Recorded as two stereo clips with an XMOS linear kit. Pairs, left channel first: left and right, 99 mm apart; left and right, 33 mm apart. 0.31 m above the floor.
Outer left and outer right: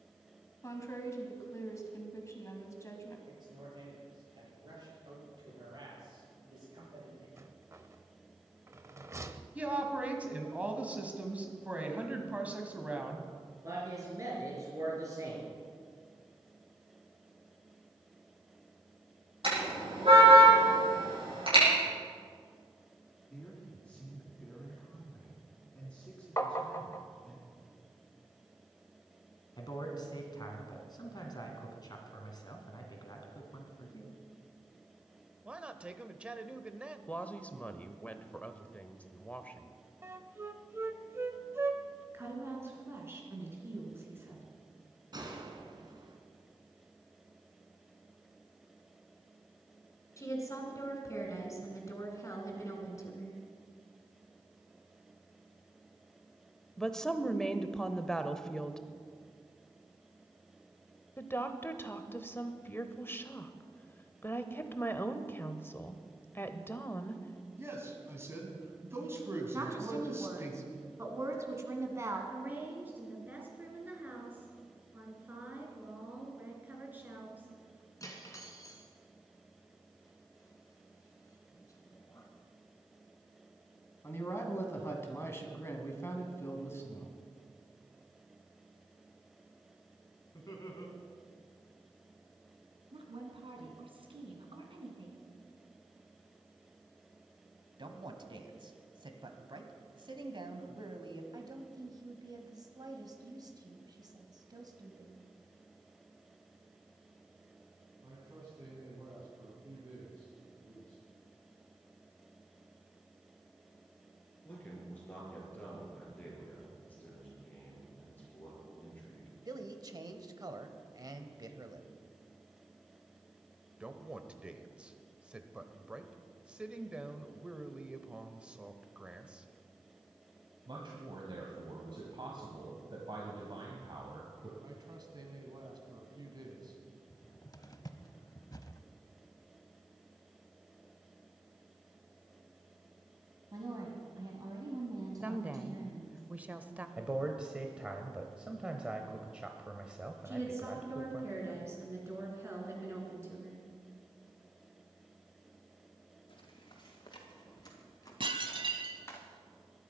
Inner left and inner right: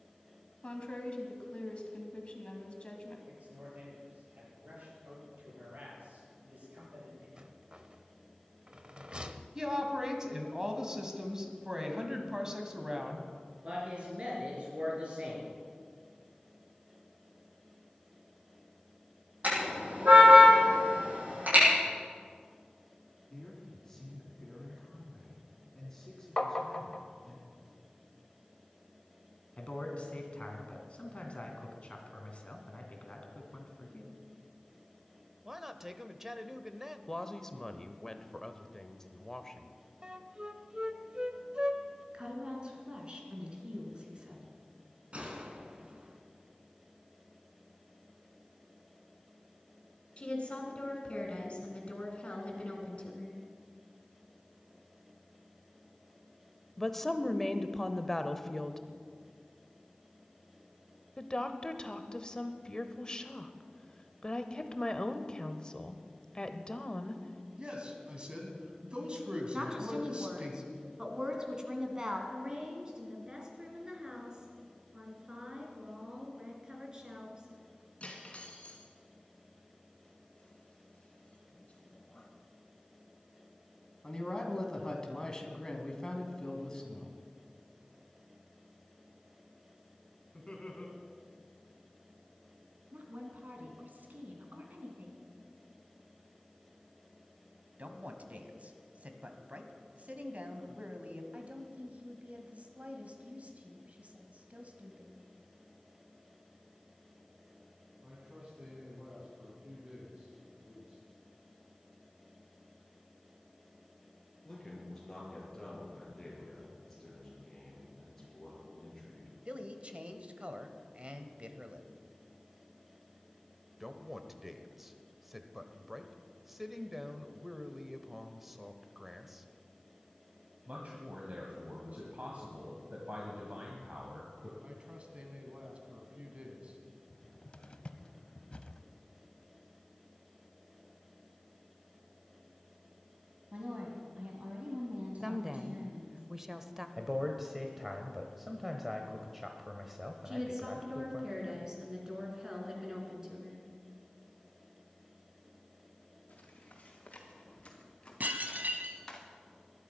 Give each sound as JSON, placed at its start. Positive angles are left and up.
{"t": 0.6, "sound": "a woman speaking", "side_deg": 30, "distance_m": 2.5}
{"t": 3.3, "sound": "a man speaking", "side_deg": -50, "distance_m": 7.5}
{"t": 7.4, "sound": "a rattle", "side_deg": -30, "distance_m": 0.8}
{"t": 9.6, "sound": "a woman speaking", "side_deg": -15, "distance_m": 2.0}
{"t": 13.6, "sound": "a man speaking", "side_deg": -35, "distance_m": 4.0}
{"t": 19.4, "sound": "a car horn", "side_deg": -65, "distance_m": 8.0}
{"t": 23.3, "sound": "a man speaking", "side_deg": 10, "distance_m": 3.5}
{"t": 26.4, "sound": "tapping", "side_deg": 30, "distance_m": 1.1}
{"t": 29.6, "sound": "a man speaking", "side_deg": 40, "distance_m": 2.5}
{"t": 35.4, "sound": "a man speaking", "side_deg": -10, "distance_m": 0.9}
{"t": 37.1, "sound": "a woman speaking", "side_deg": 15, "distance_m": 0.9}
{"t": 40.0, "sound": "a flute", "side_deg": -25, "distance_m": 1.0}
{"t": 42.1, "sound": "a woman speaking", "side_deg": -25, "distance_m": 3.5}
{"t": 45.1, "sound": "a gunshot", "side_deg": -45, "distance_m": 2.0}
{"t": 50.2, "sound": "a woman speaking", "side_deg": 30, "distance_m": 3.0}
{"t": 56.8, "sound": "a woman speaking", "side_deg": 5, "distance_m": 0.9}
{"t": 61.2, "sound": "a woman speaking", "side_deg": 25, "distance_m": 1.0}
{"t": 67.6, "sound": "a man speaking", "side_deg": -25, "distance_m": 3.0}
{"t": 69.5, "sound": "a woman speaking", "side_deg": -30, "distance_m": 2.5}
{"t": 72.3, "sound": "a woman speaking", "side_deg": -20, "distance_m": 3.5}
{"t": 78.0, "sound": "cutlery clinking", "side_deg": 35, "distance_m": 2.5}
{"t": 84.0, "sound": "a man speaking", "side_deg": 25, "distance_m": 2.5}
{"t": 90.3, "sound": "laughter", "side_deg": 35, "distance_m": 3.0}
{"t": 92.9, "sound": "a woman speaking", "side_deg": -65, "distance_m": 3.0}
{"t": 97.8, "sound": "a man speaking", "side_deg": -55, "distance_m": 1.7}
{"t": 101.3, "sound": "a woman speaking", "side_deg": -45, "distance_m": 1.5}
{"t": 108.0, "sound": "a man speaking", "side_deg": -45, "distance_m": 3.5}
{"t": 114.5, "sound": "a man speaking", "side_deg": 15, "distance_m": 6.5}
{"t": 119.5, "sound": "a man speaking", "side_deg": -40, "distance_m": 1.3}
{"t": 123.8, "sound": "a man speaking", "side_deg": -10, "distance_m": 1.0}
{"t": 130.7, "sound": "a man speaking", "side_deg": -55, "distance_m": 2.0}
{"t": 134.6, "sound": "a man speaking", "side_deg": -45, "distance_m": 2.0}
{"t": 137.1, "sound": "a cupboard door", "side_deg": 40, "distance_m": 0.7}
{"t": 143.5, "sound": "a woman speaking", "side_deg": -40, "distance_m": 1.8}
{"t": 145.2, "sound": "a woman speaking", "side_deg": -15, "distance_m": 0.9}
{"t": 147.0, "sound": "a man speaking", "side_deg": -10, "distance_m": 1.1}
{"t": 150.2, "sound": "a woman speaking", "side_deg": -25, "distance_m": 4.5}
{"t": 156.3, "sound": "footsteps", "side_deg": 50, "distance_m": 4.5}
{"t": 158.2, "sound": "dishes clattering", "side_deg": -60, "distance_m": 1.4}